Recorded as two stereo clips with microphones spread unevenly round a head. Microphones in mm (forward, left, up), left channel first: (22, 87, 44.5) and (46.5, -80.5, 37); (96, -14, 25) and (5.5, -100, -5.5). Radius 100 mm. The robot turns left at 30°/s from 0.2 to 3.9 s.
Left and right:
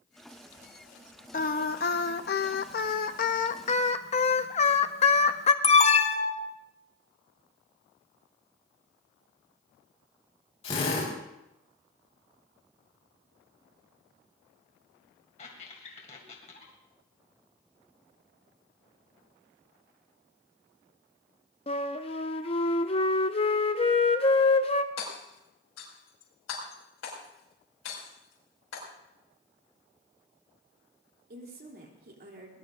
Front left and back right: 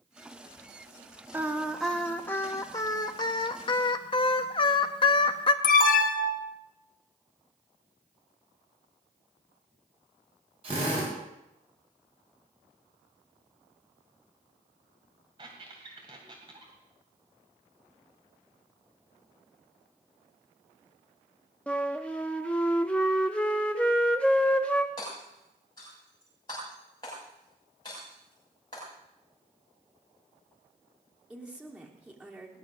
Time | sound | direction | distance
1.3 | singing | 135° left | 0.7 m
5.6 | an alarm | 45° left | 0.9 m
10.6 | a drill | 155° left | 4.5 m
15.4 | a squeak | 150° left | 2.0 m
21.7 | a flute | 95° left | 0.6 m
25.0 | hammering | 115° left | 6 m
31.3 | a woman speaking | 55° right | 3.5 m